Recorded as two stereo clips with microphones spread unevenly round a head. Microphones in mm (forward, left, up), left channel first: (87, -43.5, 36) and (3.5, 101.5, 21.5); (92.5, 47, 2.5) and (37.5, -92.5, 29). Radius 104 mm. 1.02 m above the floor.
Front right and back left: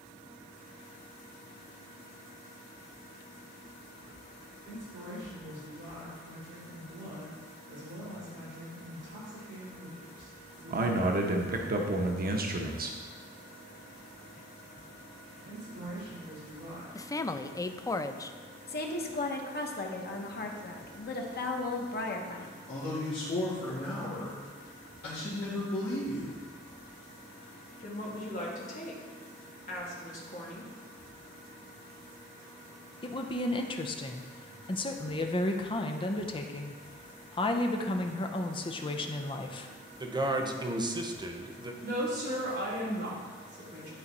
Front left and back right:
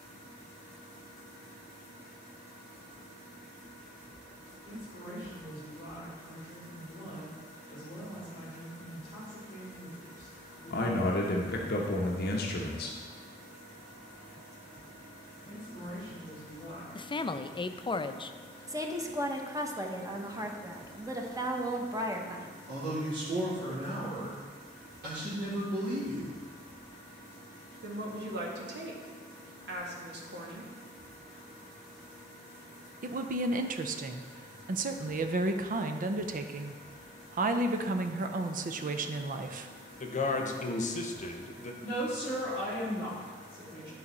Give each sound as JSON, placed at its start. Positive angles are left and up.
{"t": 4.7, "sound": "a woman speaking", "azimuth_deg": 135, "distance_m": 3.0}
{"t": 10.7, "sound": "a man speaking", "azimuth_deg": 90, "distance_m": 0.8}
{"t": 15.5, "sound": "a woman speaking", "azimuth_deg": 130, "distance_m": 2.5}
{"t": 16.9, "sound": "a man speaking", "azimuth_deg": 15, "distance_m": 0.5}
{"t": 18.7, "sound": "a woman speaking", "azimuth_deg": -40, "distance_m": 1.1}
{"t": 22.7, "sound": "a man speaking", "azimuth_deg": -95, "distance_m": 2.0}
{"t": 27.8, "sound": "a woman speaking", "azimuth_deg": -115, "distance_m": 1.5}
{"t": 33.0, "sound": "a woman speaking", "azimuth_deg": -115, "distance_m": 0.5}
{"t": 40.0, "sound": "a man speaking", "azimuth_deg": 65, "distance_m": 1.0}
{"t": 41.8, "sound": "a woman speaking", "azimuth_deg": 150, "distance_m": 3.0}